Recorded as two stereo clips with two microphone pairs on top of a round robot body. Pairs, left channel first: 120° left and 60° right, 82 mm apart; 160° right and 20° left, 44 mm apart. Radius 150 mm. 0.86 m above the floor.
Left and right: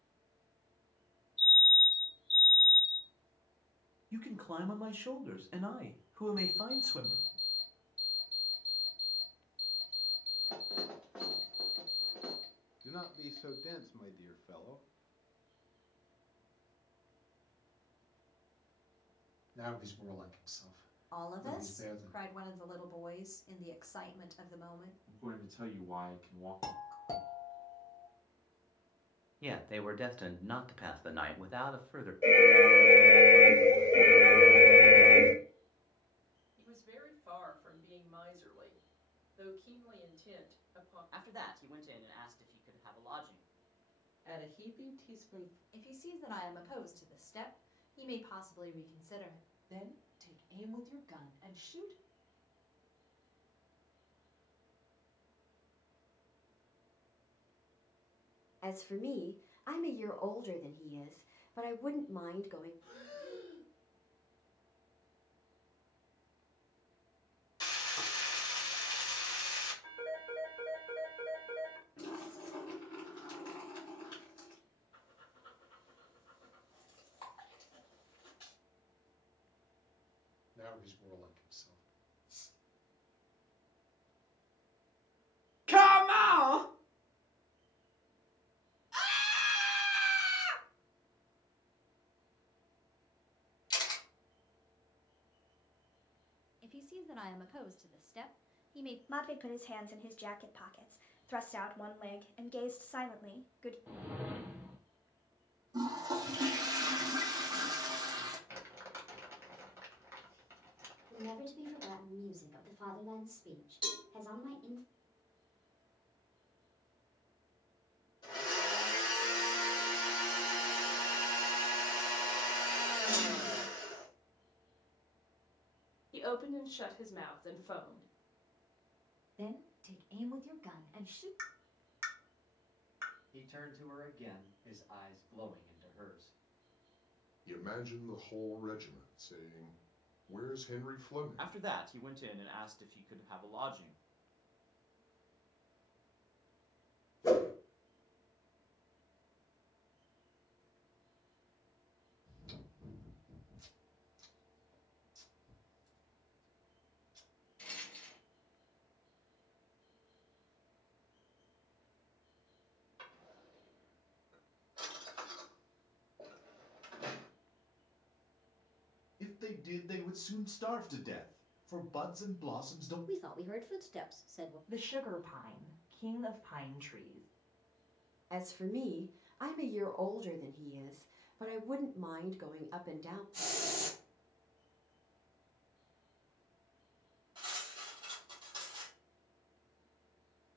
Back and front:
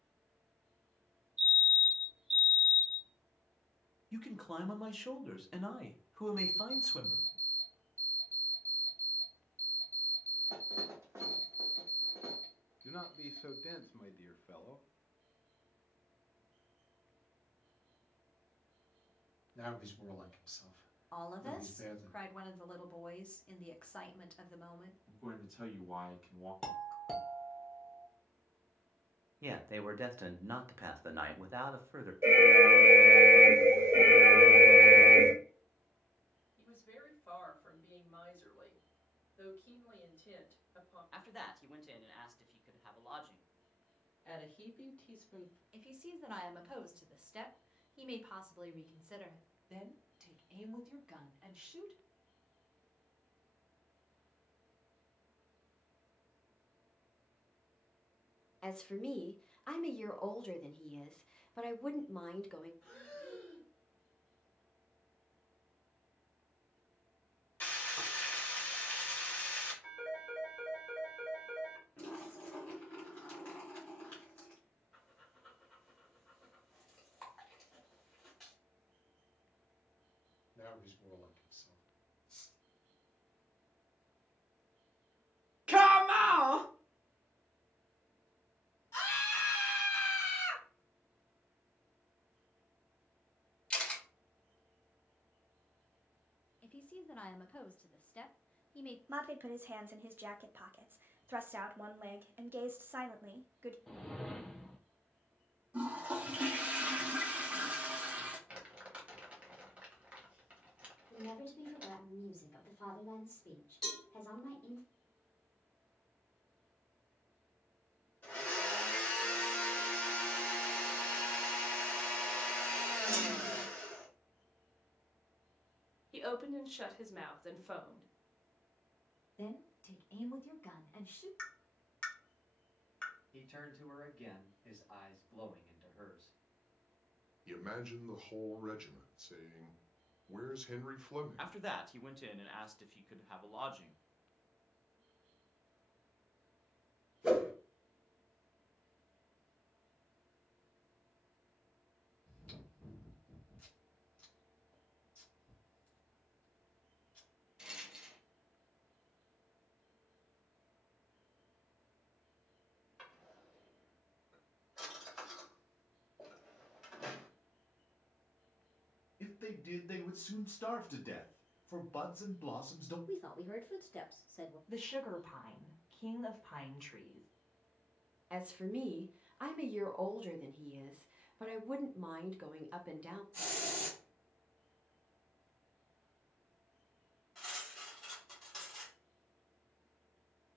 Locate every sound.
1.4 s a fire alarm: 5° left, 1.2 m
4.1 s a man speaking: 55° right, 0.9 m
6.4 s an alarm clock: 20° left, 0.7 m
12.8 s a man speaking: 155° left, 0.5 m
19.6 s a man speaking: 85° right, 1.6 m
21.1 s a woman speaking: 145° left, 0.8 m
25.1 s a man speaking: 60° right, 1.8 m
26.6 s a doorbell: 125° left, 1.0 m
29.4 s a man speaking: 10° left, 0.6 m
32.2 s an alarm: 50° left, 0.7 m
36.6 s a woman speaking: 115° right, 1.3 m
41.1 s a man speaking: 65° right, 0.8 m
44.2 s a woman speaking: 105° right, 1.4 m
45.7 s a woman speaking: 80° left, 0.8 m
49.7 s a woman speaking: 50° right, 1.0 m
58.6 s a woman speaking: 135° left, 0.7 m
62.8 s breathing: 115° left, 0.9 m
67.6 s frying: 150° left, 1.2 m
69.8 s a phone ringing: 65° right, 1.3 m
72.0 s a splash: 150° left, 1.0 m
74.9 s breathing: 120° left, 0.7 m
80.5 s a man speaking: 130° right, 1.3 m
82.3 s cutlery clinking: 130° left, 0.8 m
85.7 s a shout: 15° right, 1.1 m
88.9 s a scream: 140° right, 1.5 m
93.7 s a camera shutter: 135° left, 1.1 m
96.6 s a woman speaking: 115° right, 0.5 m
99.1 s a woman speaking: 45° left, 0.6 m
103.9 s a whoosh: 70° right, 0.8 m
105.7 s a toilet flushing: 35° right, 0.7 m
108.5 s crumpling: 25° right, 1.2 m
111.1 s a woman speaking: 125° right, 1.3 m
113.8 s a cowbell: 80° right, 1.4 m
118.2 s a blender: 150° left, 0.6 m
123.1 s a clunk: 10° left, 0.6 m
126.1 s a woman speaking: 100° left, 0.9 m
129.4 s a woman speaking: 120° right, 0.9 m
131.4 s tapping: 95° right, 1.3 m
133.3 s a man speaking: 85° right, 1.6 m
137.5 s a man speaking: 90° left, 0.7 m
141.4 s a man speaking: 65° right, 0.6 m
147.2 s a whoosh: 80° left, 1.0 m
152.2 s chewing: 95° right, 1.1 m
157.6 s a rattle: 50° left, 0.7 m
163.0 s a drawer: 70° right, 1.4 m
169.2 s a man speaking: 160° left, 0.7 m
173.1 s a woman speaking: 135° right, 1.0 m
174.7 s a woman speaking: 75° right, 0.9 m
178.3 s a woman speaking: 30° right, 0.6 m
183.3 s a hiss: 35° right, 0.9 m
187.3 s cutlery clinking: 75° right, 1.2 m